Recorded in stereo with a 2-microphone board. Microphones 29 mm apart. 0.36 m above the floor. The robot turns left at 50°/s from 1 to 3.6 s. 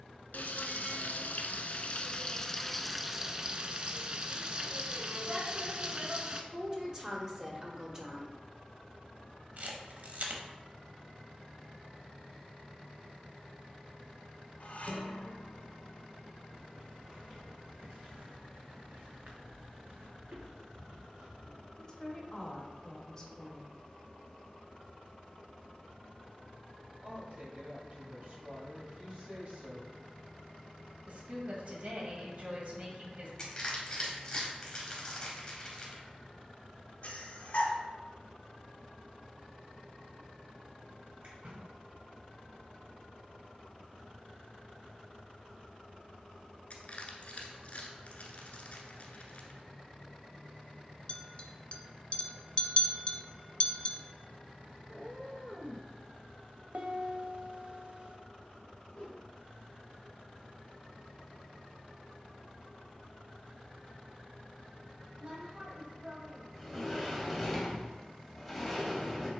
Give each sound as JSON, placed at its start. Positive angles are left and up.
{"t": 0.3, "sound": "frying", "azimuth_deg": 95, "distance_m": 0.6}
{"t": 6.5, "sound": "a woman speaking", "side_deg": -25, "distance_m": 1.1}
{"t": 9.6, "sound": "a camera shutter", "side_deg": -60, "distance_m": 1.0}
{"t": 14.6, "sound": "dishes clattering", "side_deg": 55, "distance_m": 1.2}
{"t": 16.5, "sound": "footsteps", "side_deg": -15, "distance_m": 1.5}
{"t": 20.2, "sound": "footsteps", "side_deg": -75, "distance_m": 1.3}
{"t": 21.8, "sound": "a woman speaking", "side_deg": 15, "distance_m": 1.4}
{"t": 27.0, "sound": "a woman speaking", "side_deg": -60, "distance_m": 2.5}
{"t": 31.1, "sound": "a woman speaking", "side_deg": -50, "distance_m": 1.8}
{"t": 33.4, "sound": "crushing", "side_deg": 20, "distance_m": 1.9}
{"t": 37.0, "sound": "breathing", "side_deg": 50, "distance_m": 1.1}
{"t": 41.2, "sound": "a splash", "side_deg": -50, "distance_m": 2.5}
{"t": 46.7, "sound": "crushing", "side_deg": 45, "distance_m": 1.2}
{"t": 51.1, "sound": "a clink", "side_deg": 40, "distance_m": 0.6}
{"t": 54.9, "sound": "a cat meowing", "side_deg": -40, "distance_m": 2.5}
{"t": 56.7, "sound": "a piano", "side_deg": -50, "distance_m": 0.8}
{"t": 58.9, "sound": "a whoosh", "side_deg": 35, "distance_m": 3.0}
{"t": 65.2, "sound": "a woman speaking", "side_deg": -60, "distance_m": 2.0}
{"t": 66.5, "sound": "a sliding door", "side_deg": 0, "distance_m": 1.3}